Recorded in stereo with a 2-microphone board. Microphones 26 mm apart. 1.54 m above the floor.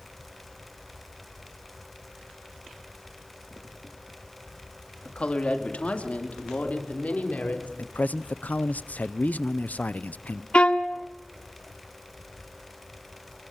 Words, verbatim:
A coloured advertisement lauded the many merits. At present, the colonists had reason on their side against Pink.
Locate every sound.
5.0 s a woman speaking: 45° left (ahead or behind), 3 m; by 7.7 s 70° left (ahead or behind), 5.5 m
7.8 s a man speaking: 75° left (ahead or behind), 0.8 m
10.5 s a violin: 50° left (ahead or behind), 1.4 m